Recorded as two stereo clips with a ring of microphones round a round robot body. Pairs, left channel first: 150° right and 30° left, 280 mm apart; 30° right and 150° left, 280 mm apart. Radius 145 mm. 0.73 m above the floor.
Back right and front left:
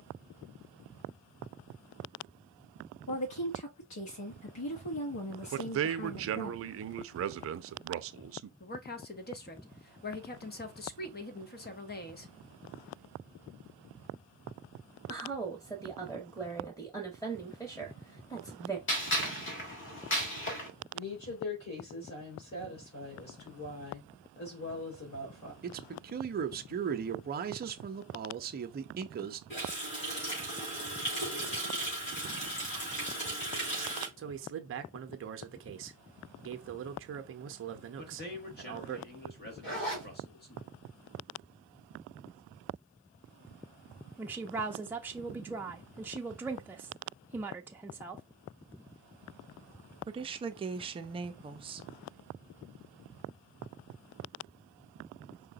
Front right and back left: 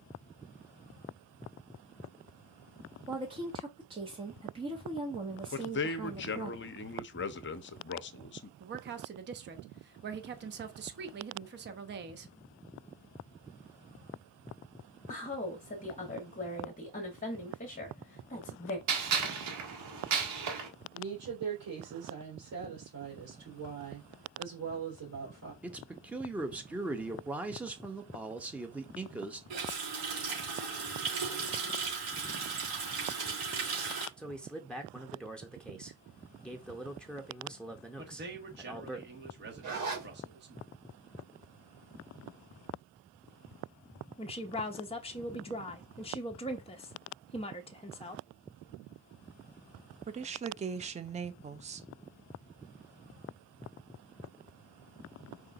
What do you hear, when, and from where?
3.1 s a woman speaking: 140° right, 0.8 m
5.5 s a man speaking: 10° left, 0.6 m
8.6 s a woman speaking: 175° left, 0.8 m
15.1 s a woman speaking: 75° right, 1.1 m
18.9 s a gunshot: 165° left, 1.4 m
20.9 s a woman speaking: 170° left, 3 m
25.6 s a man speaking: 65° left, 0.7 m
29.5 s a running tap: 160° left, 3.5 m
34.2 s a man speaking: 55° left, 0.6 m
38.0 s a man speaking: 175° left, 1.2 m
39.6 s a zipper: 165° left, 2.5 m
44.2 s a woman speaking: 40° right, 0.5 m
50.1 s a woman speaking: 95° left, 0.6 m